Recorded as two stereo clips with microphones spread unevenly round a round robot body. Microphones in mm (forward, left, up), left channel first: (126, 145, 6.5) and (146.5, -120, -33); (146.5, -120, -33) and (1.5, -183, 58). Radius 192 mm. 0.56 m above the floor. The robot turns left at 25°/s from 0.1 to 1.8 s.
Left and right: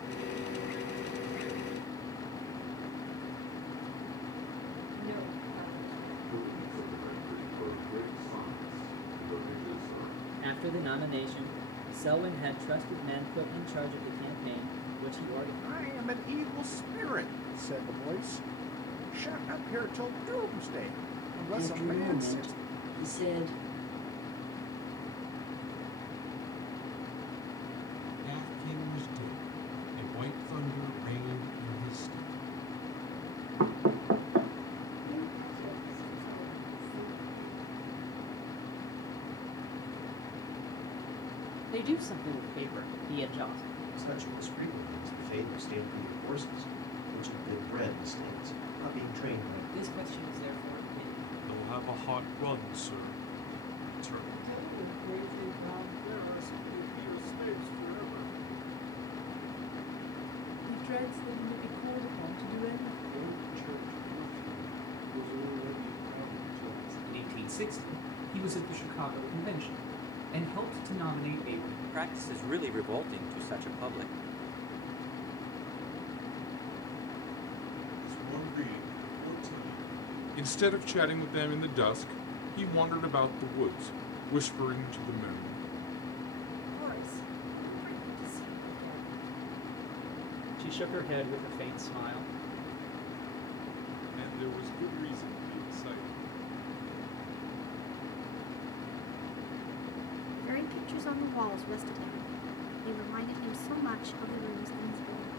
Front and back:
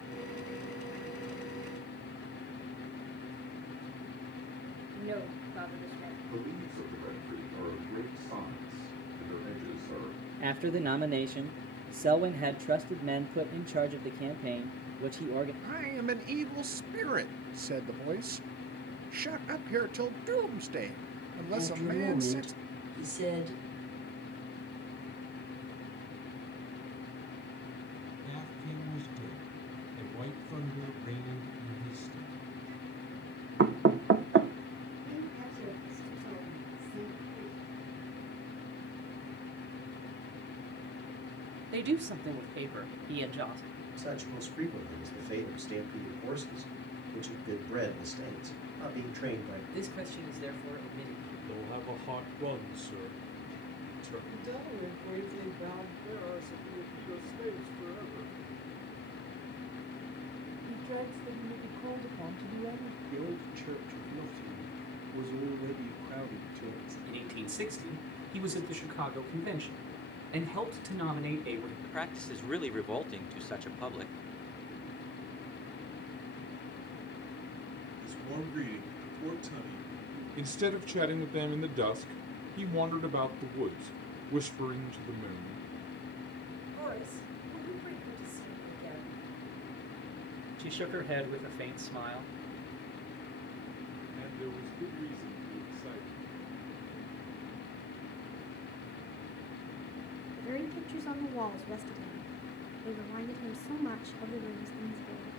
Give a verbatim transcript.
No After the nomination, Selwyn had trusted men put in charge of the campaign, which he organized. I am an evil spirit, said the voice. Shut up here till doomsday, unless After a man a moment, sits... He said... Half-King was dead, and white thunder reigned in his stead. They do something with paper, he and Johnson. Such most frequently is the fate of stampeded horses, which have been bred in the States, not being trained right. This question is therefore admitted. They'll have a hot run, sir. Turn. The devil crazy about Paris and the States forever. He dreads that he may be called upon to do anything. The old church of Northfield was already crowded to us. In eighteen sixty, he was at the Chicago Convention and helped to nominate Abraham. The practice is really revolting to such a public. His one reading, fourteen. Instead of chatting with them in the dusk, he wandered about the woods, whispering to the moon. Horace, we bring you to see you again. She shook her head with a faint smile. And there was good reason to be excited. The very pictures on the walls rested him. They reminded him so much of the rooms in his building.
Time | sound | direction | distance
5.0 | a woman speaking | 145° right | 2.5 m
6.3 | a man speaking | 145° right | 6 m
10.4 | a man speaking | 100° right | 0.9 m
15.6 | a man speaking | 130° right | 0.7 m
21.5 | a woman speaking | 150° right | 9.5 m
28.2 | a man speaking | 115° left | 3.5 m
33.6 | knocking | 125° right | 0.8 m
35.0 | a woman speaking | 135° right | 8.5 m
41.7 | a woman speaking | 175° left | 1.1 m
44.0 | a man speaking | 150° right | 8 m
49.7 | a man speaking | 165° right | 6.5 m
51.5 | a man speaking | 120° left | 1.1 m
54.3 | a woman speaking | 130° right | 6.5 m
56.0 | a man speaking | 115° left | 1.4 m
60.7 | a woman speaking | 105° left | 0.9 m
63.1 | a man speaking | 115° right | 1.5 m
67.1 | a man speaking | 165° right | 3.5 m
71.8 | a man speaking | 15° right | 1.3 m
78.0 | a man speaking | 150° right | 6.5 m
80.4 | a man speaking | 130° left | 0.9 m
86.7 | a woman speaking | 160° left | 4.5 m
90.6 | a man speaking | 170° left | 1.6 m
94.2 | a man speaking | 85° left | 0.9 m
100.4 | a woman speaking | 65° left | 2.0 m